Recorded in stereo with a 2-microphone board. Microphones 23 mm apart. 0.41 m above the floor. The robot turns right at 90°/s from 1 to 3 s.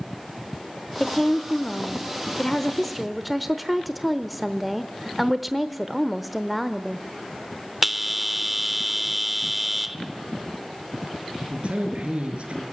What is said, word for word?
It came from Rome. It has a history which I shall try to tell you some day, and which makes it almost invaluable.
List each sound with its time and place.
1.0 s a woman speaking: straight ahead, 1.0 m; by 7.0 s straight behind, 1.0 m
7.8 s a bell: 10° right (ahead or behind), 1.0 m
11.5 s a man speaking: 60° right (ahead or behind), 5 m